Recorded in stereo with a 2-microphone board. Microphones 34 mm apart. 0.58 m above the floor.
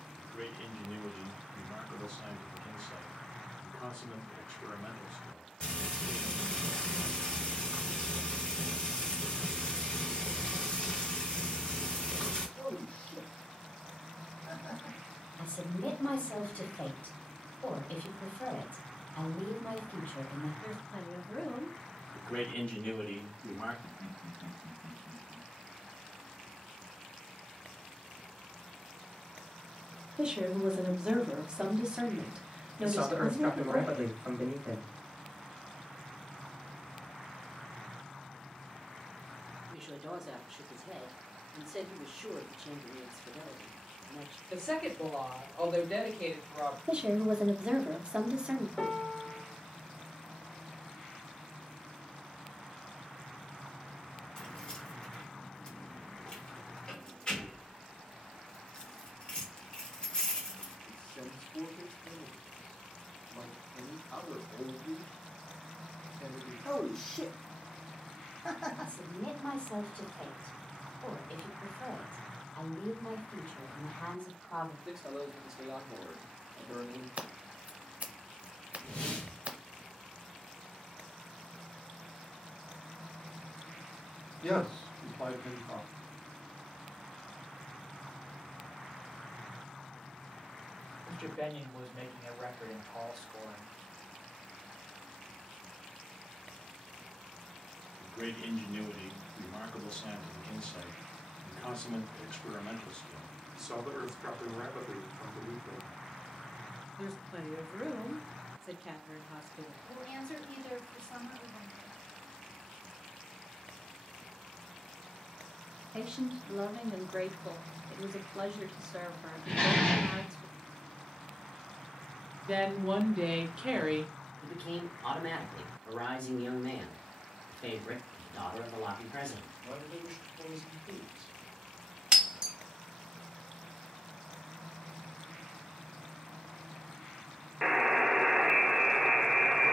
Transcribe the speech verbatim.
great ingenuity, remarkable scientific insight, and consummate experimental skill. Holy shit! I submit myself to fate, or if you prefer it, I leave my future in the... There's plenty of room. With great ingenuity, remarkable... Fisher, who was an observer of some discernment, noticed saw the earth dropping rapidly from beneath him. Usually Dawzak shook his head and said he was sure of the chambermaid's fidelity. The second Balad, although dedicated to Robert Fisher, who was an observer of some discernment. Holy shit! I submit myself to fate, or if you prefer it, I leave my future in the hands of Providence. Six fellows with the Stalak board, a burning. Yes, replied Pencroft. Mister Benyon was making a record in call scoring. Great ingenuity, remarkable scientific insight, and consummate experimental skill. Saw the earth dropping rapidly from beneath them. There's plenty of room, said Catherine hospitably. We'll answer either for summer or winter. Patient, loving, and grateful, it was a pleasure to serve her. Then one day, Carrie he became automatically a rising young man. Favorite, daughter of the lucky president. Why did they wish to poison foods?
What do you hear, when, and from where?
0.2 s a man speaking: 30° left (ahead or behind), 1.9 m
5.6 s frying: 35° left (ahead or behind), 2 m
12.6 s a man speaking: 50° left (ahead or behind), 2.0 m
15.4 s a woman speaking: 65° left (ahead or behind), 2.5 m
20.6 s a woman speaking: 30° left (ahead or behind), 1.1 m
22.1 s a man speaking: 50° left (ahead or behind), 1.8 m
23.8 s laughter: 25° left (ahead or behind), 0.8 m
30.2 s a woman speaking: 25° right (ahead or behind), 0.8 m
32.8 s a man speaking: 30° right (ahead or behind), 1.3 m
39.7 s a woman speaking: 5° right (ahead or behind), 1.2 m
44.5 s a woman speaking: 25° left (ahead or behind), 1.9 m
46.9 s a woman speaking: 35° right (ahead or behind), 0.6 m
48.8 s a piano: 10° left (ahead or behind), 1.3 m
54.4 s keys jangling: 30° left (ahead or behind), 0.9 m
60.8 s a man speaking: 35° left (ahead or behind), 1.2 m
66.7 s a man speaking: 20° left (ahead or behind), 0.6 m
68.8 s a woman speaking: 45° left (ahead or behind), 2.5 m
74.8 s a man speaking: 10° right (ahead or behind), 1.2 m
77.2 s scissors: 60° right (ahead or behind), 0.8 m
78.8 s a whoosh: 50° left (ahead or behind), 1.9 m
84.4 s a man speaking: 35° left (ahead or behind), 1.2 m
91.0 s a man speaking: 25° left (ahead or behind), 1.7 m
98.0 s a man speaking: 35° left (ahead or behind), 1.5 m
103.5 s a man speaking: 10° right (ahead or behind), 1.1 m
107.0 s a woman speaking: 5° left (ahead or behind), 0.7 m
109.8 s a woman speaking: 40° left (ahead or behind), 1.5 m
115.9 s a woman speaking: 20° right (ahead or behind), 0.8 m
119.5 s a door slam: 40° left (ahead or behind), 1.9 m
122.5 s a woman speaking: 25° right (ahead or behind), 0.6 m
124.4 s a man speaking: 50° left (ahead or behind), 1.4 m
129.6 s a man speaking: 10° right (ahead or behind), 1.7 m
132.1 s breaking glass: 35° right (ahead or behind), 0.6 m
137.6 s a buzzer: 5° right (ahead or behind), 0.5 m